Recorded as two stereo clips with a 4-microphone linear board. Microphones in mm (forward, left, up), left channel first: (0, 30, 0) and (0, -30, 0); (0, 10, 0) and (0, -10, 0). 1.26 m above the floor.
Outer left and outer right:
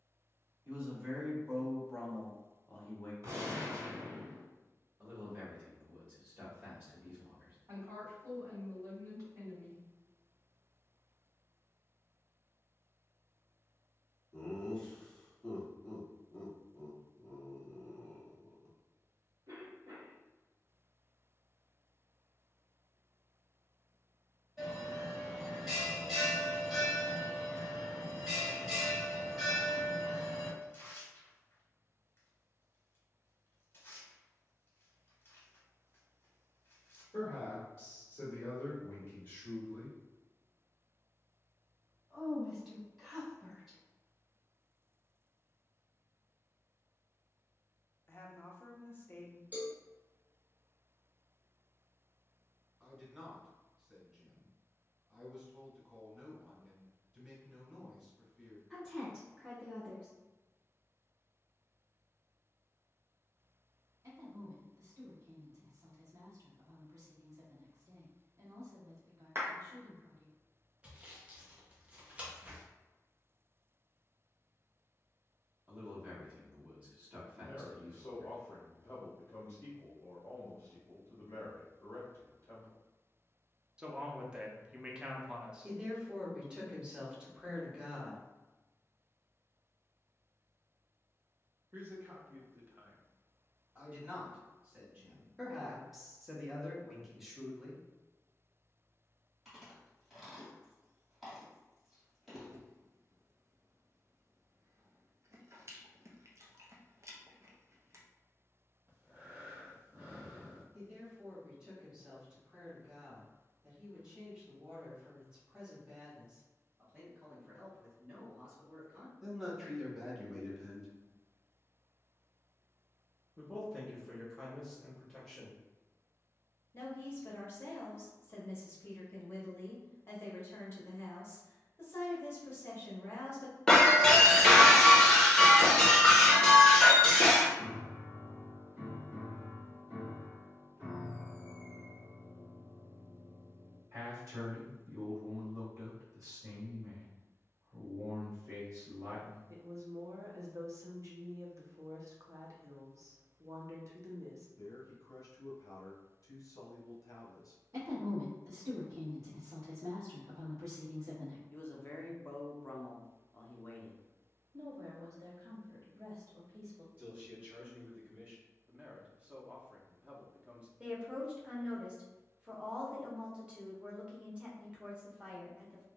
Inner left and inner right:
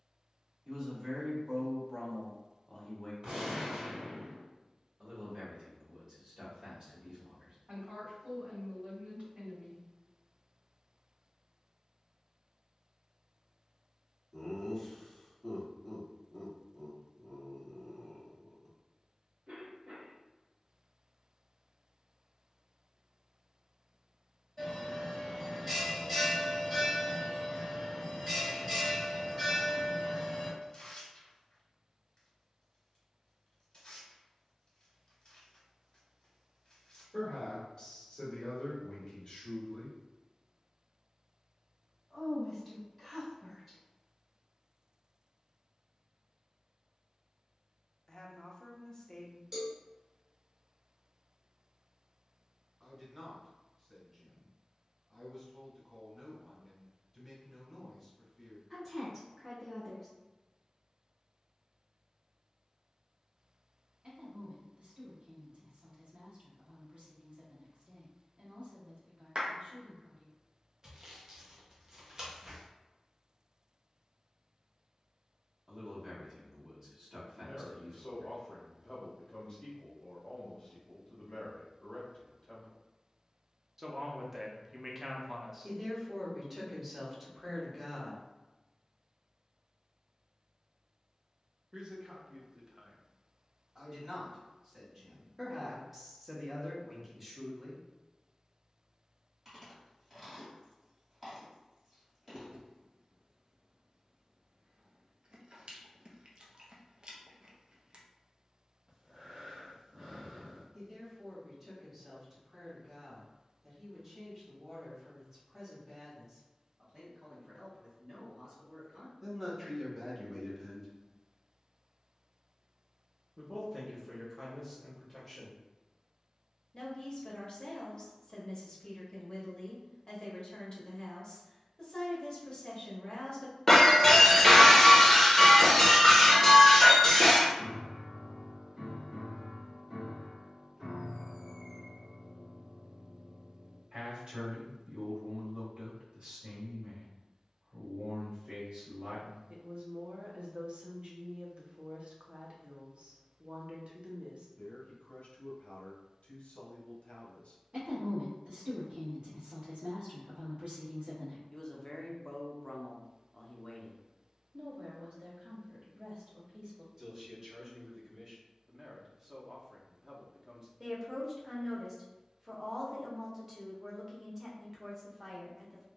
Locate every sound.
0.7 s a man speaking: 30° right (ahead or behind), 1.7 m; by 3.1 s 40° left (ahead or behind), 1.0 m
3.2 s a gunshot: 70° right (ahead or behind), 1.9 m
5.0 s a man speaking: 30° right (ahead or behind), 1.4 m
7.7 s a woman speaking: 80° right, 1.8 m
14.3 s laughter: 15° left (ahead or behind), 1.1 m
19.5 s a cough: 75° right (ahead or behind), 1.1 m
24.6 s a bell: centre (ahead or behind), 1.6 m
30.6 s tearing paper: 40° left (ahead or behind), 1.7 m
37.1 s a man speaking: 35° left (ahead or behind), 1.3 m
42.1 s a woman speaking: 5° right (ahead or behind), 1.7 m
48.1 s a woman speaking: 35° left (ahead or behind), 0.7 m
49.5 s a cowbell: 25° right (ahead or behind), 1.3 m
52.8 s a man speaking: 10° right (ahead or behind), 1.5 m
58.7 s a woman speaking: 5° left (ahead or behind), 1.1 m
64.0 s a woman speaking: 70° right (ahead or behind), 1.2 m
69.3 s a clap: 45° right (ahead or behind), 0.7 m
70.8 s sawing: 20° right (ahead or behind), 0.8 m
75.7 s a man speaking: 20° right (ahead or behind), 1.5 m
77.3 s a man speaking: 45° left (ahead or behind), 1.0 m
83.8 s a man speaking: 15° right (ahead or behind), 0.6 m
85.6 s a woman speaking: 15° right (ahead or behind), 1.0 m
91.7 s a man speaking: 35° right (ahead or behind), 0.8 m
93.8 s a man speaking: 20° right (ahead or behind), 1.8 m
95.4 s a man speaking: 5° right (ahead or behind), 0.9 m
99.5 s chewing: centre (ahead or behind), 1.8 m
102.3 s chewing: 50° right (ahead or behind), 0.5 m
108.9 s breathing: 25° right (ahead or behind), 0.9 m
110.7 s a woman speaking: 15° right (ahead or behind), 2.0 m
116.8 s a man speaking: 15° right (ahead or behind), 1.0 m
119.2 s a man speaking: 5° right (ahead or behind), 1.1 m
123.4 s a man speaking: 5° left (ahead or behind), 0.7 m
126.7 s a woman speaking: 45° left (ahead or behind), 1.1 m
133.7 s breaking glass: 10° left (ahead or behind), 0.7 m
137.6 s a piano: 35° right (ahead or behind), 1.2 m
143.9 s a man speaking: 60° right (ahead or behind), 1.5 m
149.5 s a woman speaking: 60° right (ahead or behind), 0.7 m
154.6 s a man speaking: 70° left (ahead or behind), 0.6 m
157.7 s a woman speaking: 80° right, 1.2 m
161.5 s a man speaking: 35° left (ahead or behind), 0.6 m
164.5 s a woman speaking: 85° right, 1.6 m
167.0 s a man speaking: 30° right (ahead or behind), 1.7 m
168.7 s a man speaking: 25° right (ahead or behind), 0.6 m
170.8 s a woman speaking: 20° right (ahead or behind), 1.0 m